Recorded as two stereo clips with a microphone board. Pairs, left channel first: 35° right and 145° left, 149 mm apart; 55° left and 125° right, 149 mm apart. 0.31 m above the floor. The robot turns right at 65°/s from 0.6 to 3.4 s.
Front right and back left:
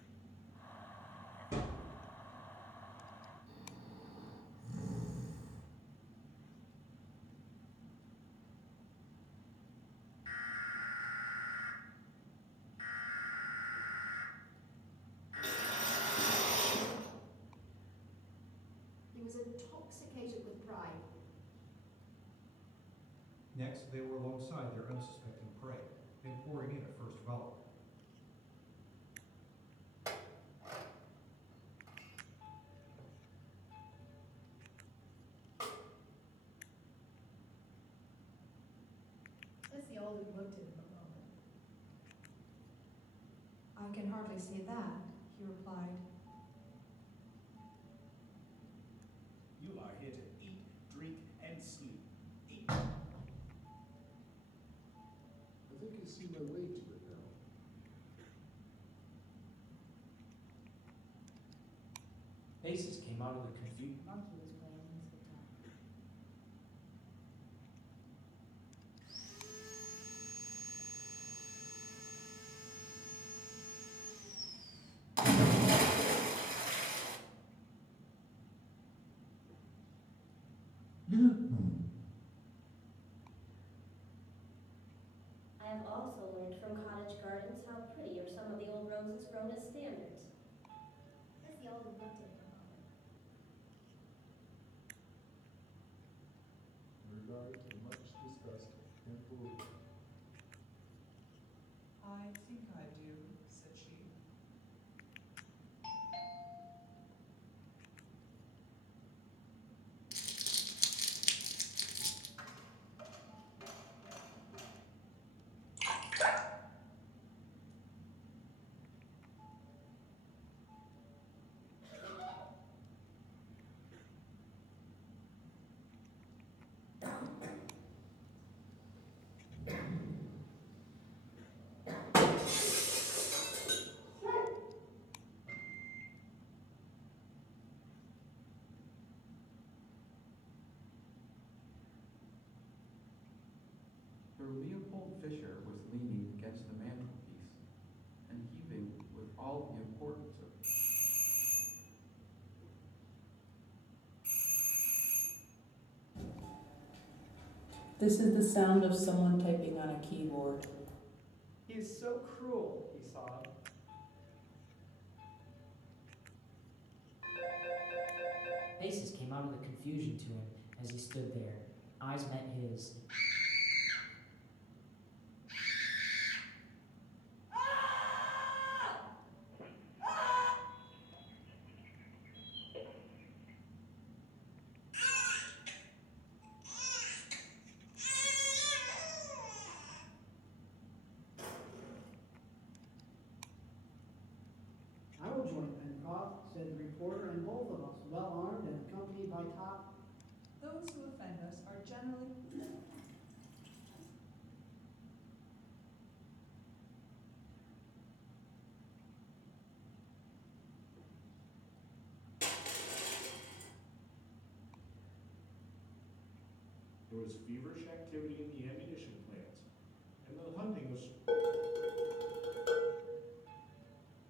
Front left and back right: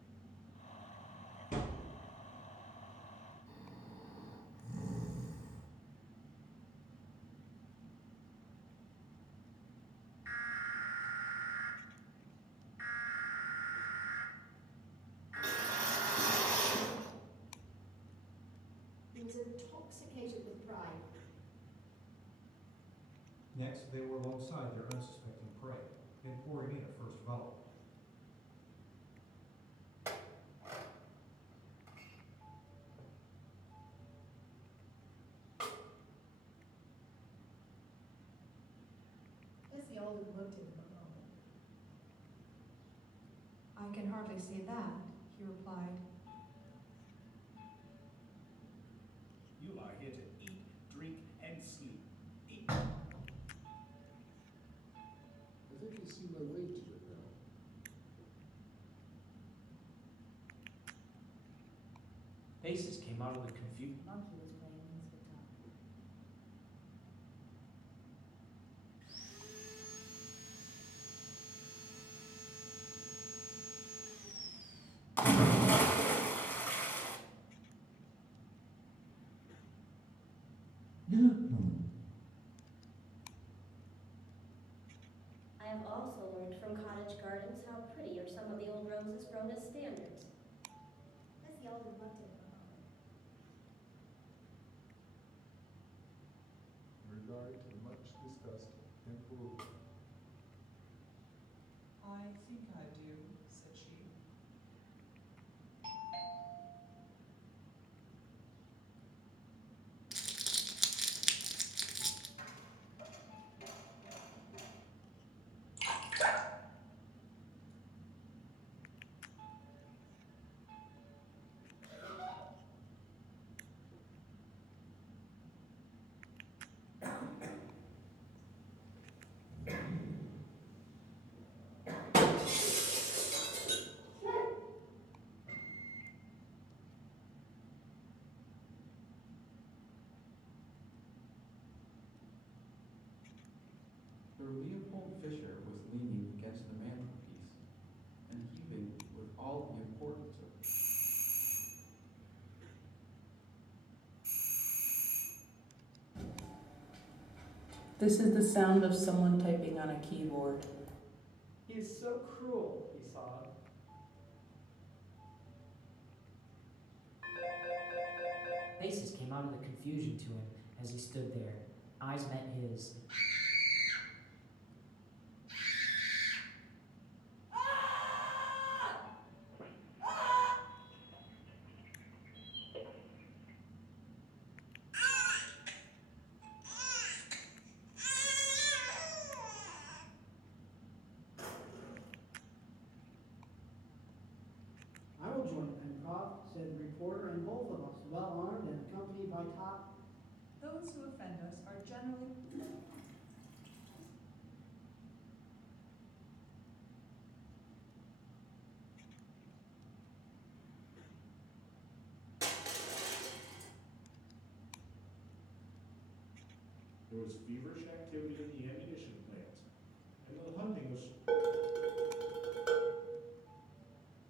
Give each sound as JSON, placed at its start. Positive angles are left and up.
{"t": 1.5, "sound": "a thud", "azimuth_deg": 75, "distance_m": 1.9}
{"t": 3.5, "sound": "snoring", "azimuth_deg": 125, "distance_m": 2.0}
{"t": 10.2, "sound": "an alarm", "azimuth_deg": -65, "distance_m": 1.9}
{"t": 15.4, "sound": "a whoosh", "azimuth_deg": -25, "distance_m": 1.0}
{"t": 19.1, "sound": "a woman speaking", "azimuth_deg": -145, "distance_m": 1.9}
{"t": 23.5, "sound": "a man speaking", "azimuth_deg": 100, "distance_m": 1.8}
{"t": 30.1, "sound": "a clink", "azimuth_deg": -175, "distance_m": 0.7}
{"t": 35.6, "sound": "a snare drum", "azimuth_deg": 160, "distance_m": 1.5}
{"t": 39.7, "sound": "a woman speaking", "azimuth_deg": -105, "distance_m": 1.6}
{"t": 43.8, "sound": "a woman speaking", "azimuth_deg": -60, "distance_m": 1.0}
{"t": 49.6, "sound": "a man speaking", "azimuth_deg": 110, "distance_m": 0.9}
{"t": 52.7, "sound": "knocking", "azimuth_deg": -170, "distance_m": 1.1}
{"t": 55.7, "sound": "a man speaking", "azimuth_deg": -160, "distance_m": 1.6}
{"t": 62.6, "sound": "a man speaking", "azimuth_deg": -25, "distance_m": 1.0}
{"t": 64.0, "sound": "a woman speaking", "azimuth_deg": 175, "distance_m": 1.0}
{"t": 69.0, "sound": "sawing", "azimuth_deg": 155, "distance_m": 1.7}
{"t": 75.2, "sound": "a splash", "azimuth_deg": 130, "distance_m": 0.6}
{"t": 81.1, "sound": "breathing", "azimuth_deg": -125, "distance_m": 1.8}
{"t": 85.6, "sound": "a woman speaking", "azimuth_deg": 145, "distance_m": 1.9}
{"t": 91.4, "sound": "a woman speaking", "azimuth_deg": 135, "distance_m": 1.7}
{"t": 97.0, "sound": "a man speaking", "azimuth_deg": -30, "distance_m": 1.2}
{"t": 99.6, "sound": "a snare drum", "azimuth_deg": 140, "distance_m": 0.6}
{"t": 102.0, "sound": "a woman speaking", "azimuth_deg": -95, "distance_m": 1.4}
{"t": 105.8, "sound": "a doorbell", "azimuth_deg": -110, "distance_m": 2.0}
{"t": 110.1, "sound": "crumpling", "azimuth_deg": -35, "distance_m": 0.5}
{"t": 112.4, "sound": "a dropped coin", "azimuth_deg": 80, "distance_m": 1.5}
{"t": 115.8, "sound": "dripping", "azimuth_deg": 100, "distance_m": 1.4}
{"t": 121.8, "sound": "laughter", "azimuth_deg": 170, "distance_m": 1.2}
{"t": 127.0, "sound": "a cough", "azimuth_deg": 170, "distance_m": 1.4}
{"t": 132.1, "sound": "breaking glass", "azimuth_deg": -145, "distance_m": 1.8}
{"t": 135.5, "sound": "a microwave", "azimuth_deg": 40, "distance_m": 0.8}
{"t": 144.4, "sound": "a man speaking", "azimuth_deg": -140, "distance_m": 1.4}
{"t": 150.6, "sound": "a doorbell", "azimuth_deg": 30, "distance_m": 1.7}
{"t": 156.2, "sound": "typing on a keyboard", "azimuth_deg": -40, "distance_m": 0.6}
{"t": 161.7, "sound": "a man speaking", "azimuth_deg": -125, "distance_m": 1.3}
{"t": 167.2, "sound": "a phone ringing", "azimuth_deg": -75, "distance_m": 1.1}
{"t": 168.8, "sound": "a man speaking", "azimuth_deg": -75, "distance_m": 1.2}
{"t": 173.1, "sound": "a scream", "azimuth_deg": -115, "distance_m": 1.9}
{"t": 179.5, "sound": "a squeak", "azimuth_deg": 170, "distance_m": 1.7}
{"t": 184.9, "sound": "a baby crying", "azimuth_deg": -55, "distance_m": 0.9}
{"t": 191.4, "sound": "a drawer", "azimuth_deg": 120, "distance_m": 1.3}
{"t": 195.2, "sound": "a man speaking", "azimuth_deg": -155, "distance_m": 1.7}
{"t": 200.6, "sound": "a woman speaking", "azimuth_deg": 120, "distance_m": 1.1}
{"t": 202.4, "sound": "a toilet flushing", "azimuth_deg": 130, "distance_m": 1.1}
{"t": 212.4, "sound": "crushing", "azimuth_deg": -60, "distance_m": 0.9}
{"t": 217.1, "sound": "a man speaking", "azimuth_deg": -120, "distance_m": 1.9}
{"t": 221.3, "sound": "dishes clattering", "azimuth_deg": -45, "distance_m": 1.0}